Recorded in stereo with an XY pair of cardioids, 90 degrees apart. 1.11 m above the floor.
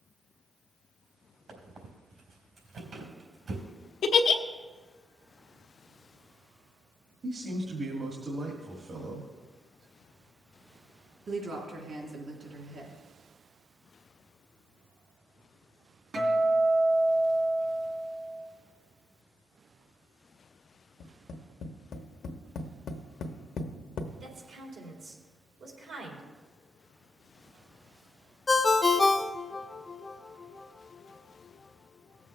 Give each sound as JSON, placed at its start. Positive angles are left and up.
{"t": 1.5, "sound": "a squeak", "azimuth_deg": -65, "distance_m": 3.5}
{"t": 4.0, "sound": "a giggle", "azimuth_deg": 65, "distance_m": 0.9}
{"t": 7.2, "sound": "a man speaking", "azimuth_deg": -50, "distance_m": 2.0}
{"t": 11.3, "sound": "a woman speaking", "azimuth_deg": -55, "distance_m": 3.0}
{"t": 16.1, "sound": "a guitar", "azimuth_deg": -50, "distance_m": 2.5}
{"t": 21.0, "sound": "tapping", "azimuth_deg": 65, "distance_m": 1.2}
{"t": 24.2, "sound": "a woman speaking", "azimuth_deg": -70, "distance_m": 3.5}
{"t": 28.5, "sound": "a ringtone", "azimuth_deg": 30, "distance_m": 0.6}